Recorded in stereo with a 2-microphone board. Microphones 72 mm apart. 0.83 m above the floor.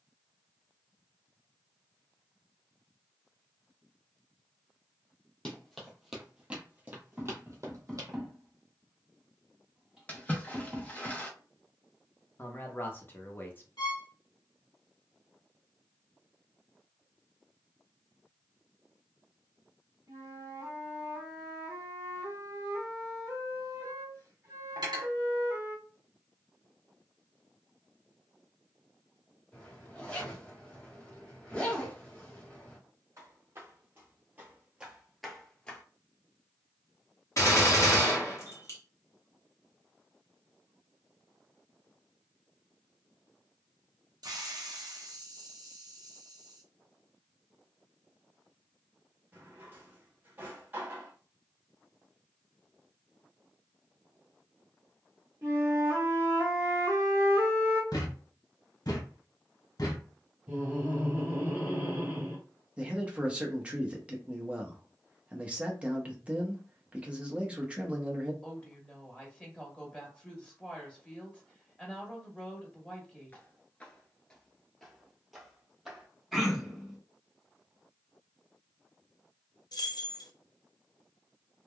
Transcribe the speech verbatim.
Comrade Rossiter awaits. They headed for a certain tree that Dick knew well, and they sat down to Thin because his legs were trembling under him. Oh dear no, I think I'll go back through the Squire's fields and out on the road at the White Gate.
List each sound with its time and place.
5.5 s running footsteps: 10° left (ahead or behind), 1.2 m; by 8.2 s 50° right (ahead or behind), 1.4 m
7.2 s tapping: 10° right (ahead or behind), 1.6 m
10.1 s a splash: 20° left (ahead or behind), 0.7 m
12.4 s a man speaking: 30° left (ahead or behind), 0.8 m
13.8 s a violin: 80° left, 1.0 m
20.1 s a flute: 40° right (ahead or behind), 1.7 m
24.8 s cutlery clinking: 75° right (ahead or behind), 1.2 m
29.5 s a zipper: 20° left (ahead or behind), 1.1 m
33.2 s footsteps: 40° right (ahead or behind), 1.8 m; by 35.8 s 20° left (ahead or behind), 1.0 m
37.4 s a gunshot: 45° left (ahead or behind), 1.3 m
44.2 s a hiss: 65° right (ahead or behind), 0.7 m
49.3 s a drawer: 25° right (ahead or behind), 1.2 m
55.4 s a flute: 35° right (ahead or behind), 1.6 m
57.9 s a thud: 65° left (ahead or behind), 1.1 m
60.5 s laughter: 25° right (ahead or behind), 1.9 m
62.8 s a man speaking: 15° right (ahead or behind), 0.8 m
68.4 s a woman speaking: 20° left (ahead or behind), 1.3 m
73.3 s footsteps: 25° left (ahead or behind), 0.8 m; by 76.1 s 5° right (ahead or behind), 1.7 m
76.3 s throat clearing: 5° right (ahead or behind), 1.6 m
79.7 s keys jangling: 70° left (ahead or behind), 0.5 m